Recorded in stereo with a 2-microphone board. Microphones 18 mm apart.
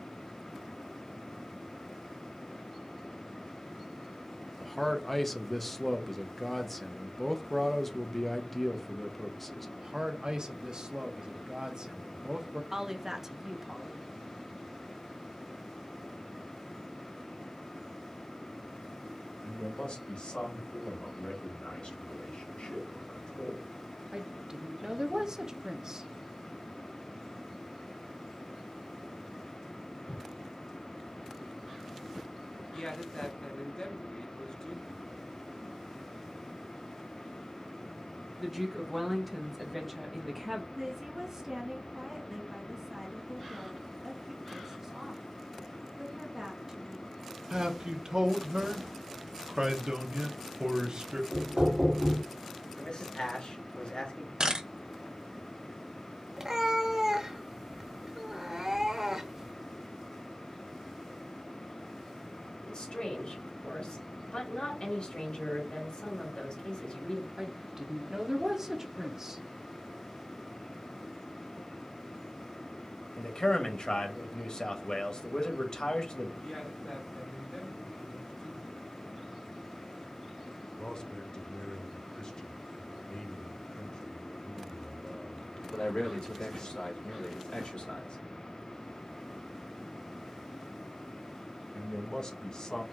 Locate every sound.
4.6 s a man speaking: 10° left (ahead or behind), 0.7 m
9.8 s a man speaking: 55° right (ahead or behind), 0.9 m
12.7 s a woman speaking: 25° right (ahead or behind), 0.7 m
19.4 s a man speaking: 70° left (ahead or behind), 2 m
24.1 s a woman speaking: 40° right (ahead or behind), 0.6 m
30.1 s breathing: 80° left, 2 m
32.7 s a man speaking: 45° left (ahead or behind), 0.8 m
38.4 s a woman speaking: centre (ahead or behind), 0.7 m
40.7 s a woman speaking: 15° right (ahead or behind), 1.1 m
47.5 s a man speaking: 50° right (ahead or behind), 0.9 m
51.3 s knocking: 65° right (ahead or behind), 1.5 m
52.8 s a man speaking: 65° left (ahead or behind), 2 m
54.4 s a camera shutter: 60° right (ahead or behind), 0.9 m
56.4 s a cat meowing: 25° right (ahead or behind), 0.8 m
62.7 s a woman speaking: 70° left (ahead or behind), 2 m
67.4 s a woman speaking: 30° right (ahead or behind), 0.8 m
73.2 s a man speaking: 55° left (ahead or behind), 1.0 m
76.4 s a man speaking: 60° left (ahead or behind), 1.9 m
80.8 s a man speaking: 40° left (ahead or behind), 1.0 m
85.7 s a man speaking: 75° left (ahead or behind), 1.9 m
91.7 s a man speaking: 45° left (ahead or behind), 1.3 m